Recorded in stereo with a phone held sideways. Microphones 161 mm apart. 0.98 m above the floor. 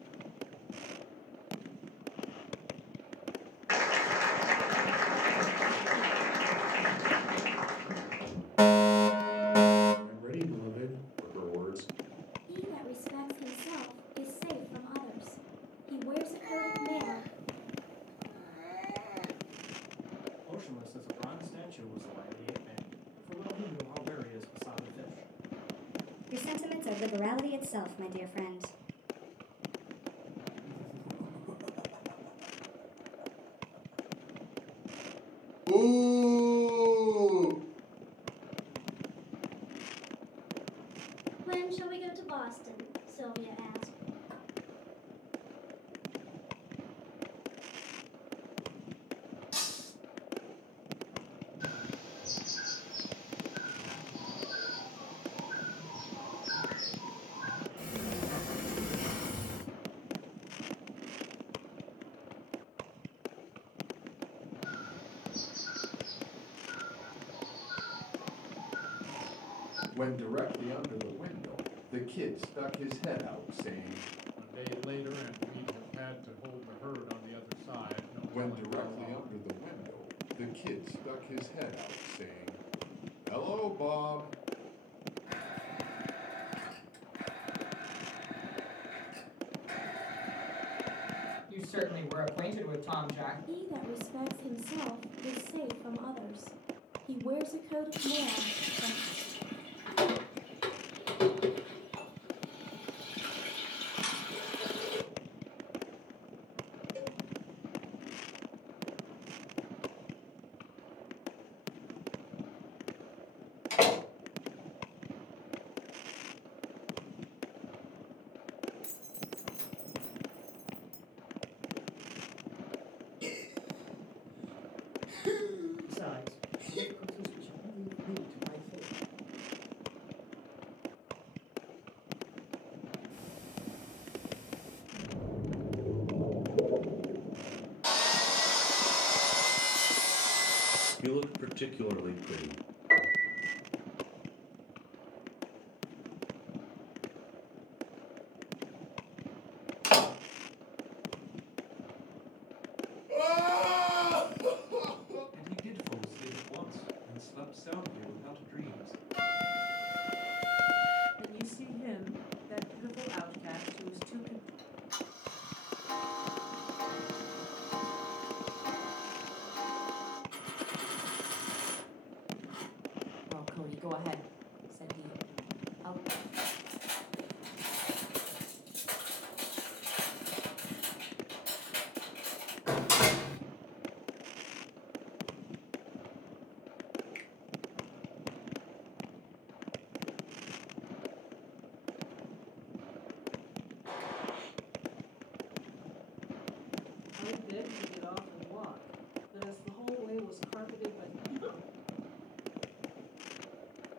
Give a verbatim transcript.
Ready, beloved, were her words. He that respects himself is safe from others. He wears a coat of mail. Motionless as a bronze statue was the wily ape man, for well he knew how wary is besotted fish. Your sentiments are liberality itself, my dear friend. Ooh! When shall we go to Boston? Sylvia asked. When directly under the window, the kid stuck his head out, saying, a day later, and we have had to hold the herd on the other side. No when directly under the window, the kid stuck his head out, saying, hello, Bob. You certainly were acquainted with Tom, Jack. He that respects himself is safe from others. He wears a coat of mail. Besides, differences which only lead to my fate. You look particularly pretty. Soundly without dreams. And you see him, that pitiful outcast who is too con- Well, Cody, go ahead, said he. I'll... I begged to get off and walk, but as the whole way was carpeted by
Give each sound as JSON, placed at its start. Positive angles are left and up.
{"t": 3.7, "sound": "a clap", "side_deg": -15, "distance_m": 0.9}
{"t": 8.6, "sound": "a fire alarm", "side_deg": -15, "distance_m": 1.4}
{"t": 10.0, "sound": "a man speaking", "side_deg": -55, "distance_m": 0.9}
{"t": 12.5, "sound": "a woman speaking", "side_deg": 75, "distance_m": 1.2}
{"t": 16.3, "sound": "a cat meowing", "side_deg": -70, "distance_m": 0.6}
{"t": 20.5, "sound": "a man speaking", "side_deg": -10, "distance_m": 1.8}
{"t": 26.3, "sound": "a woman speaking", "side_deg": -55, "distance_m": 0.6}
{"t": 30.7, "sound": "laughter", "side_deg": -60, "distance_m": 0.7}
{"t": 35.7, "sound": "a shout", "side_deg": -25, "distance_m": 0.9}
{"t": 41.5, "sound": "a woman speaking", "side_deg": 40, "distance_m": 2.0}
{"t": 44.3, "sound": "footsteps", "side_deg": 25, "distance_m": 1.2}
{"t": 49.5, "sound": "breaking glass", "side_deg": 10, "distance_m": 1.9}
{"t": 51.6, "sound": "a bird", "side_deg": 50, "distance_m": 1.1}
{"t": 57.8, "sound": "a sliding door", "side_deg": 60, "distance_m": 1.1}
{"t": 64.6, "sound": "a bird", "side_deg": 30, "distance_m": 2.0}
{"t": 69.9, "sound": "a man speaking", "side_deg": -15, "distance_m": 0.9}
{"t": 74.4, "sound": "a man speaking", "side_deg": -20, "distance_m": 0.8}
{"t": 78.3, "sound": "a man speaking", "side_deg": 55, "distance_m": 0.7}
{"t": 85.3, "sound": "a blender", "side_deg": 60, "distance_m": 2.5}
{"t": 91.5, "sound": "a woman speaking", "side_deg": 30, "distance_m": 1.6}
{"t": 93.5, "sound": "a woman speaking", "side_deg": -25, "distance_m": 0.6}
{"t": 97.9, "sound": "a running tap", "side_deg": 35, "distance_m": 1.3}
{"t": 104.0, "sound": "a camera shutter", "side_deg": 0, "distance_m": 2.5}
{"t": 107.0, "sound": "a cowbell", "side_deg": -10, "distance_m": 0.6}
{"t": 113.7, "sound": "a door slam", "side_deg": 45, "distance_m": 1.3}
{"t": 118.8, "sound": "keys jangling", "side_deg": -80, "distance_m": 0.7}
{"t": 123.2, "sound": "a gasp", "side_deg": -30, "distance_m": 0.7}
{"t": 125.9, "sound": "a man speaking", "side_deg": 80, "distance_m": 1.8}
{"t": 127.6, "sound": "a man speaking", "side_deg": 55, "distance_m": 1.7}
{"t": 133.1, "sound": "ticking", "side_deg": -50, "distance_m": 1.1}
{"t": 134.9, "sound": "a splash", "side_deg": 85, "distance_m": 1.1}
{"t": 137.8, "sound": "sawing", "side_deg": 10, "distance_m": 1.2}
{"t": 141.0, "sound": "a man speaking", "side_deg": 70, "distance_m": 0.6}
{"t": 142.9, "sound": "a piano", "side_deg": -55, "distance_m": 1.0}
{"t": 149.8, "sound": "a door slam", "side_deg": 65, "distance_m": 0.8}
{"t": 153.1, "sound": "crying", "side_deg": -60, "distance_m": 1.5}
{"t": 155.3, "sound": "a man speaking", "side_deg": 45, "distance_m": 1.8}
{"t": 159.1, "sound": "a flute", "side_deg": 65, "distance_m": 2.0}
{"t": 161.2, "sound": "a woman speaking", "side_deg": 15, "distance_m": 0.6}
{"t": 164.6, "sound": "ticking", "side_deg": 75, "distance_m": 1.0}
{"t": 170.3, "sound": "a dropped coin", "side_deg": 30, "distance_m": 0.9}
{"t": 173.3, "sound": "a woman speaking", "side_deg": -20, "distance_m": 0.7}
{"t": 176.1, "sound": "cutlery clinking", "side_deg": 70, "distance_m": 2.5}
{"t": 182.7, "sound": "a door slam", "side_deg": 15, "distance_m": 1.9}
{"t": 187.2, "sound": "a finger snap", "side_deg": 60, "distance_m": 0.6}
{"t": 193.8, "sound": "a gunshot", "side_deg": 10, "distance_m": 1.1}
{"t": 197.2, "sound": "a woman speaking", "side_deg": 55, "distance_m": 1.5}
{"t": 201.2, "sound": "a giggle", "side_deg": -35, "distance_m": 1.1}